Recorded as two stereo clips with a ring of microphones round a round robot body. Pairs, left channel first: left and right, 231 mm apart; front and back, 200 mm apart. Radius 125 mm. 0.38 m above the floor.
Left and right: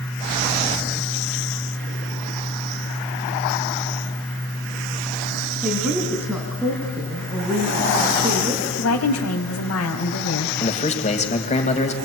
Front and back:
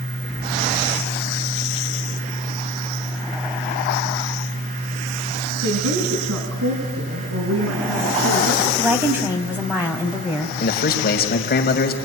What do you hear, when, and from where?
5.6 s a woman speaking: 175° right, 3.5 m; by 8.7 s 165° right, 6 m
8.8 s a woman speaking: 100° left, 2.5 m
10.6 s a man speaking: 30° left, 3 m